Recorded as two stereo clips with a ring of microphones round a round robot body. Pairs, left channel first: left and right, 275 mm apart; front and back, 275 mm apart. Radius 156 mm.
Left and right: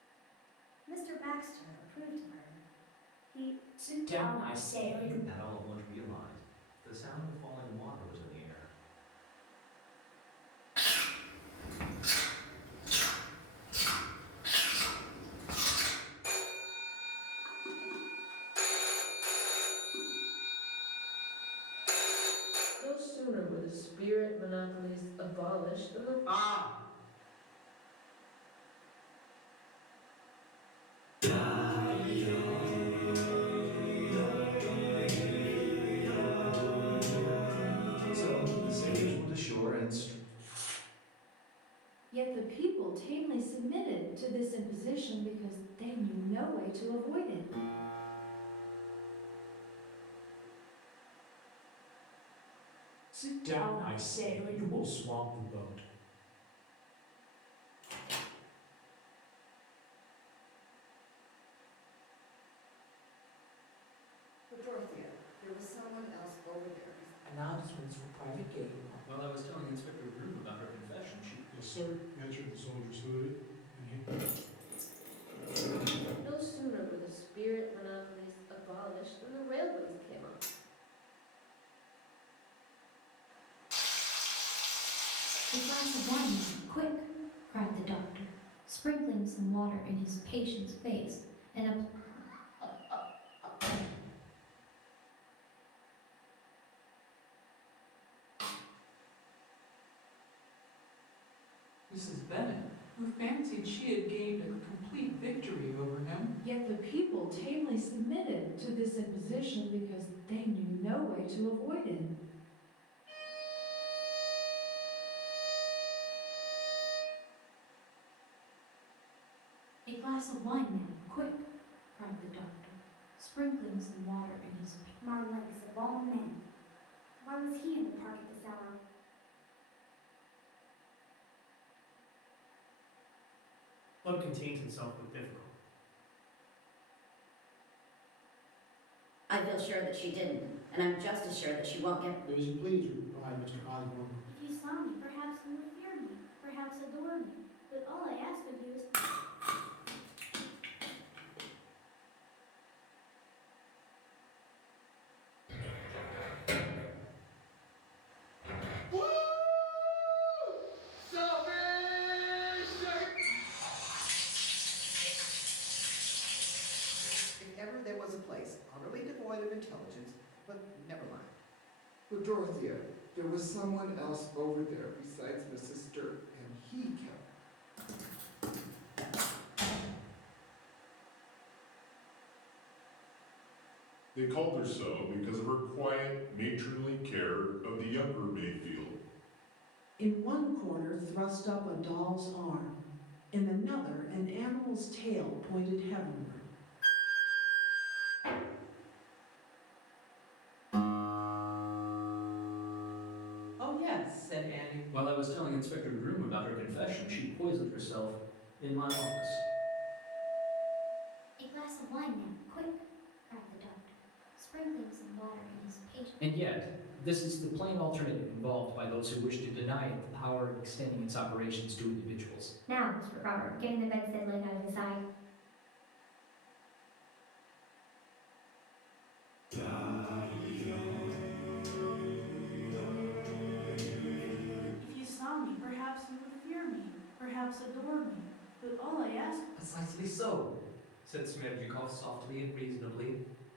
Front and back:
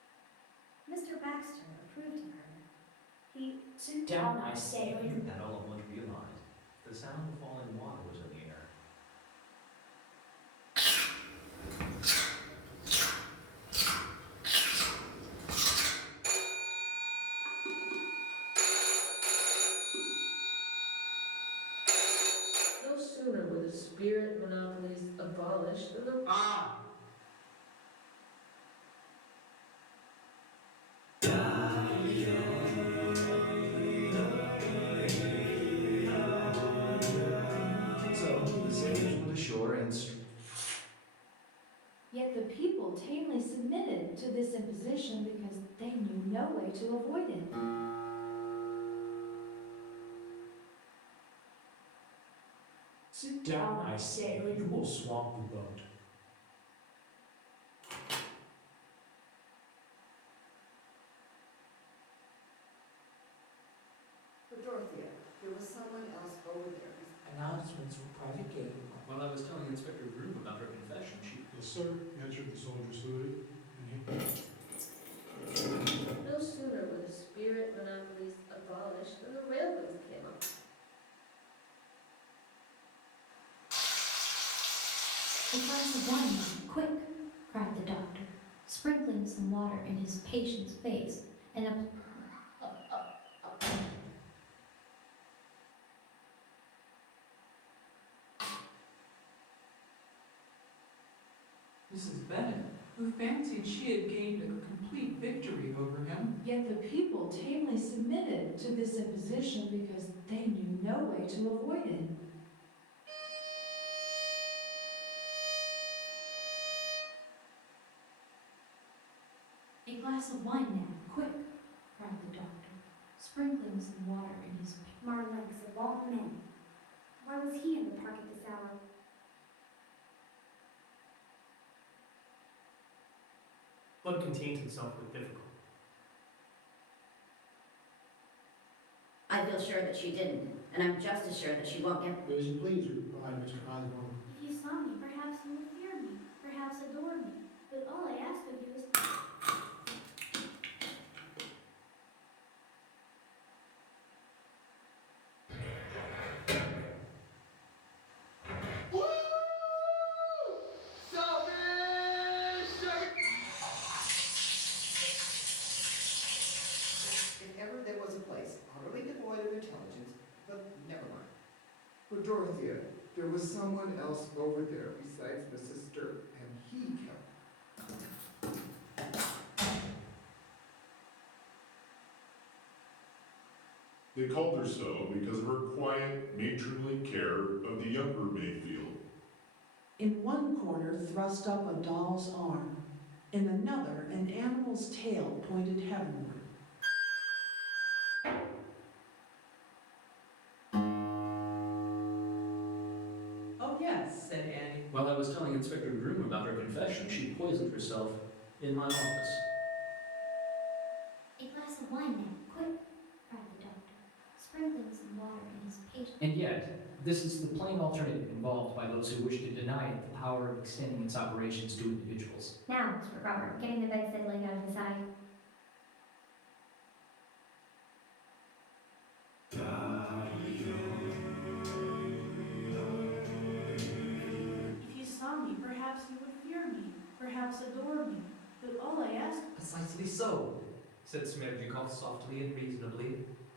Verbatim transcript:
Mister Baxter approved of her. He soon Down, I say heard that all at once realized the sound of falling water was in the air. No sooner were the spirit monopolies abolished than the... Ah! Yet the people tamely submitted to this imposition because they knew no way to avoid it. Sit down, I say, or you will swamp the boat. But Dorothea, there was someone else over there. Announcements were private game. While I was telling Inspector Groom about her confession, she... Yes, sir, answered the soldier's hood. No sooner were the spirit monopolies abolished than the railways came up. A glass of wine, quick, cried the doctor, sprinkling some water in his patient's face, and a... Missus Bennet, who fancied she had gained a complete victory over him. Yet the people tamely submitted to this imposition because they knew no way to avoid it. A glass of wine now, quick, cried the doctor, sprinkling some water in his... Marlegs of all men. Why was he in the park at this hour? Blood contained himself with difficulty. I feel sure that she didn't, and I'm just as sure that she won't get... Please, please, replied Mister Osborne. If you saw me, perhaps you would fear me, perhaps adore me, but all I ask of you is... There was a place utterly devoid of intelligence, but never mind. But Dorothea, there was someone else over there besides Missus Sturt, and he kept. They called her so because of her quiet, matronly care of the younger Mayfield. In one corner thrust up a doll's arm, in another an animal's tail pointed heavenward. Said Annie. While I was telling Inspector Groom about her confession, she poisoned herself in my office. A glass of wine now, quick, cried the doctor, sprinkling some water in his patient. And yet, this is the plain alternative involved by those who wish to deny it the power of extending its operations to individuals. Now, Mister Robert, getting the bedstead leg out of his eye. Perhaps adore me, but all I ask... Precisely so, said Smerdyakov softly and reasonably.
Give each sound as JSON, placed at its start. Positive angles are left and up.
{"t": 0.9, "sound": "a woman speaking", "azimuth_deg": 20, "distance_m": 1.0}
{"t": 3.8, "sound": "a woman speaking", "azimuth_deg": 85, "distance_m": 1.9}
{"t": 5.2, "sound": "a man speaking", "azimuth_deg": 90, "distance_m": 1.9}
{"t": 10.8, "sound": "chewing", "azimuth_deg": 170, "distance_m": 0.9}
{"t": 16.2, "sound": "a phone ringing", "azimuth_deg": 160, "distance_m": 0.6}
{"t": 22.8, "sound": "a woman speaking", "azimuth_deg": 175, "distance_m": 1.0}
{"t": 26.3, "sound": "a scream", "azimuth_deg": 170, "distance_m": 0.9}
{"t": 31.2, "sound": "singing", "azimuth_deg": 80, "distance_m": 1.6}
{"t": 38.1, "sound": "a man speaking", "azimuth_deg": 80, "distance_m": 0.8}
{"t": 40.2, "sound": "tearing paper", "azimuth_deg": -160, "distance_m": 0.7}
{"t": 42.1, "sound": "a woman speaking", "azimuth_deg": -60, "distance_m": 0.9}
{"t": 47.5, "sound": "a guitar", "azimuth_deg": 70, "distance_m": 1.7}
{"t": 53.1, "sound": "a woman speaking", "azimuth_deg": 175, "distance_m": 0.9}
{"t": 57.8, "sound": "a microwave", "azimuth_deg": 85, "distance_m": 0.6}
{"t": 64.5, "sound": "a woman speaking", "azimuth_deg": 70, "distance_m": 0.9}
{"t": 67.2, "sound": "a woman speaking", "azimuth_deg": 5, "distance_m": 1.3}
{"t": 69.1, "sound": "a man speaking", "azimuth_deg": 95, "distance_m": 1.1}
{"t": 71.5, "sound": "a man speaking", "azimuth_deg": 140, "distance_m": 1.2}
{"t": 74.1, "sound": "dripping", "azimuth_deg": 15, "distance_m": 1.1}
{"t": 76.2, "sound": "a woman speaking", "azimuth_deg": -10, "distance_m": 0.9}
{"t": 80.4, "sound": "a dropped coin", "azimuth_deg": 85, "distance_m": 1.9}
{"t": 83.7, "sound": "frying", "azimuth_deg": 35, "distance_m": 0.8}
{"t": 85.5, "sound": "a woman speaking", "azimuth_deg": 95, "distance_m": 1.3}
{"t": 92.0, "sound": "laughter", "azimuth_deg": 150, "distance_m": 1.8}
{"t": 93.6, "sound": "a gunshot", "azimuth_deg": 70, "distance_m": 1.5}
{"t": 98.4, "sound": "a snare drum", "azimuth_deg": -25, "distance_m": 0.6}
{"t": 101.9, "sound": "a woman speaking", "azimuth_deg": 155, "distance_m": 1.5}
{"t": 106.4, "sound": "a woman speaking", "azimuth_deg": 150, "distance_m": 1.2}
{"t": 113.1, "sound": "a violin", "azimuth_deg": 160, "distance_m": 0.6}
{"t": 119.9, "sound": "a woman speaking", "azimuth_deg": 160, "distance_m": 1.6}
{"t": 125.0, "sound": "a woman speaking", "azimuth_deg": -165, "distance_m": 0.8}
{"t": 134.0, "sound": "a man speaking", "azimuth_deg": 90, "distance_m": 1.6}
{"t": 139.3, "sound": "a woman speaking", "azimuth_deg": -45, "distance_m": 0.9}
{"t": 142.3, "sound": "a man speaking", "azimuth_deg": -125, "distance_m": 0.8}
{"t": 144.3, "sound": "a woman speaking", "azimuth_deg": 20, "distance_m": 1.6}
{"t": 148.9, "sound": "chewing", "azimuth_deg": -170, "distance_m": 0.5}
{"t": 155.5, "sound": "a cupboard door", "azimuth_deg": 20, "distance_m": 1.1}
{"t": 158.9, "sound": "a shout", "azimuth_deg": -65, "distance_m": 1.2}
{"t": 163.2, "sound": "a running tap", "azimuth_deg": 75, "distance_m": 0.9}
{"t": 167.4, "sound": "a man speaking", "azimuth_deg": 5, "distance_m": 0.8}
{"t": 172.1, "sound": "a woman speaking", "azimuth_deg": -35, "distance_m": 0.9}
{"t": 177.8, "sound": "writing", "azimuth_deg": -45, "distance_m": 0.7}
{"t": 179.6, "sound": "a gunshot", "azimuth_deg": 55, "distance_m": 1.9}
{"t": 184.2, "sound": "a man speaking", "azimuth_deg": 40, "distance_m": 0.9}
{"t": 190.0, "sound": "a woman speaking", "azimuth_deg": 100, "distance_m": 1.2}
{"t": 196.8, "sound": "a flute", "azimuth_deg": 115, "distance_m": 1.5}
{"t": 198.2, "sound": "hammering", "azimuth_deg": 125, "distance_m": 0.8}
{"t": 200.7, "sound": "a guitar", "azimuth_deg": 5, "distance_m": 1.4}
{"t": 203.6, "sound": "a woman speaking", "azimuth_deg": -20, "distance_m": 1.2}
{"t": 204.9, "sound": "a man speaking", "azimuth_deg": 80, "distance_m": 0.8}
{"t": 208.9, "sound": "a clink", "azimuth_deg": 10, "distance_m": 1.3}
{"t": 211.4, "sound": "a woman speaking", "azimuth_deg": 50, "distance_m": 2.0}
{"t": 216.2, "sound": "a man speaking", "azimuth_deg": 60, "distance_m": 1.4}
{"t": 222.7, "sound": "a woman speaking", "azimuth_deg": -110, "distance_m": 0.9}
{"t": 229.5, "sound": "singing", "azimuth_deg": 50, "distance_m": 1.8}
{"t": 234.8, "sound": "a woman speaking", "azimuth_deg": 20, "distance_m": 1.0}
{"t": 239.6, "sound": "a man speaking", "azimuth_deg": 150, "distance_m": 1.5}